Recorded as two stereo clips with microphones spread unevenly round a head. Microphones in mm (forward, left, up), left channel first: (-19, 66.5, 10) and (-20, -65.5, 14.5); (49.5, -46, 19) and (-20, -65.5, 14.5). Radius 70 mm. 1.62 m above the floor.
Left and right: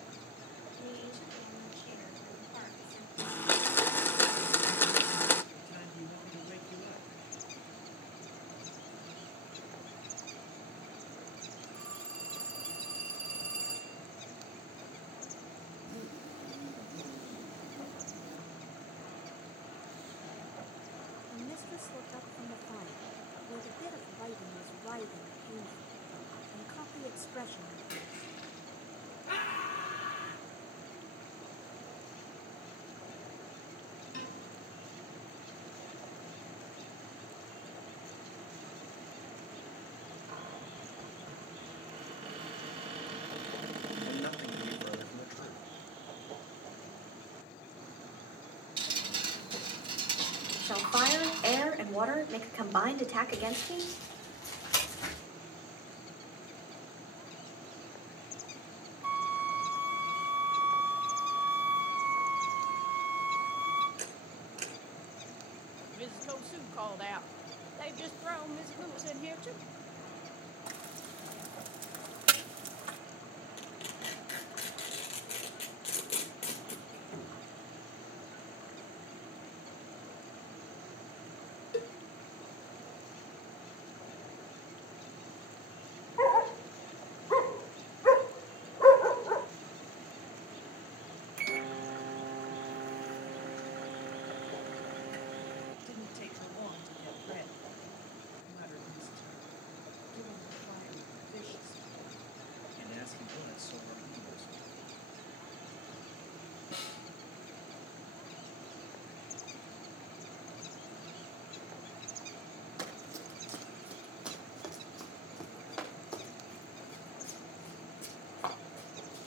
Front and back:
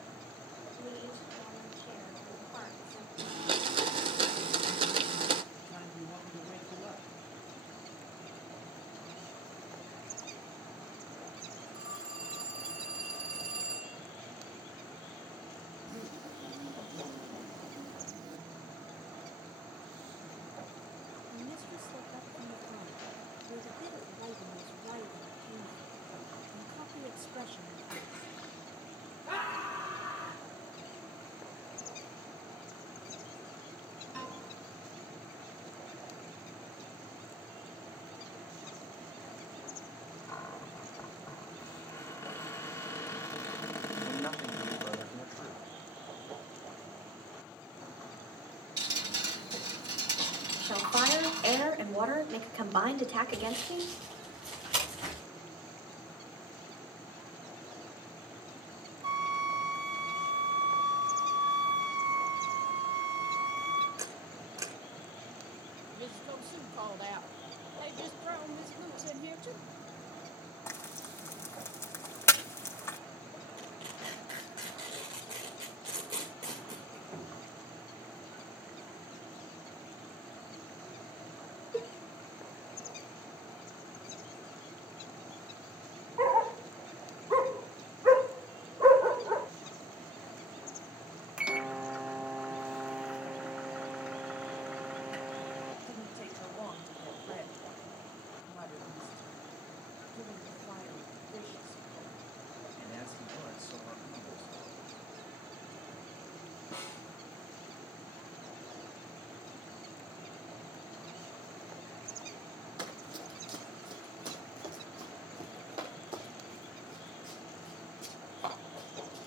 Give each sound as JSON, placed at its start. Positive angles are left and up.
{"t": 0.8, "sound": "a woman speaking", "azimuth_deg": 120, "distance_m": 5.5}
{"t": 3.2, "sound": "a blender", "azimuth_deg": 165, "distance_m": 0.6}
{"t": 5.5, "sound": "a man speaking", "azimuth_deg": 105, "distance_m": 5.0}
{"t": 11.7, "sound": "a phone ringing", "azimuth_deg": 170, "distance_m": 4.5}
{"t": 15.7, "sound": "a zipper", "azimuth_deg": -140, "distance_m": 8.5}
{"t": 21.3, "sound": "a woman speaking", "azimuth_deg": 160, "distance_m": 1.1}
{"t": 27.9, "sound": "a splash", "azimuth_deg": 110, "distance_m": 6.0}
{"t": 29.3, "sound": "a scream", "azimuth_deg": 120, "distance_m": 2.5}
{"t": 34.1, "sound": "a piano", "azimuth_deg": 115, "distance_m": 8.0}
{"t": 40.3, "sound": "a cupboard door", "azimuth_deg": -35, "distance_m": 1.8}
{"t": 44.0, "sound": "a man speaking", "azimuth_deg": 90, "distance_m": 2.0}
{"t": 48.8, "sound": "dripping", "azimuth_deg": -145, "distance_m": 4.0}
{"t": 50.6, "sound": "a woman speaking", "azimuth_deg": -165, "distance_m": 4.5}
{"t": 53.3, "sound": "sawing", "azimuth_deg": 155, "distance_m": 8.0}
{"t": 59.0, "sound": "a flute", "azimuth_deg": -165, "distance_m": 2.5}
{"t": 64.0, "sound": "a camera shutter", "azimuth_deg": -125, "distance_m": 4.5}
{"t": 66.0, "sound": "a woman speaking", "azimuth_deg": -170, "distance_m": 0.8}
{"t": 70.7, "sound": "frying", "azimuth_deg": -35, "distance_m": 1.6}
{"t": 73.6, "sound": "tearing paper", "azimuth_deg": 135, "distance_m": 2.5}
{"t": 76.9, "sound": "a squeak", "azimuth_deg": 130, "distance_m": 4.5}
{"t": 81.7, "sound": "a cowbell", "azimuth_deg": 95, "distance_m": 0.6}
{"t": 86.2, "sound": "a dog barking", "azimuth_deg": 145, "distance_m": 1.6}
{"t": 91.4, "sound": "a microwave", "azimuth_deg": -85, "distance_m": 0.5}
{"t": 95.8, "sound": "a woman speaking", "azimuth_deg": 105, "distance_m": 4.0}
{"t": 102.8, "sound": "a man speaking", "azimuth_deg": 105, "distance_m": 3.5}
{"t": 106.7, "sound": "a snare drum", "azimuth_deg": 80, "distance_m": 3.0}
{"t": 112.8, "sound": "running footsteps", "azimuth_deg": -150, "distance_m": 3.0}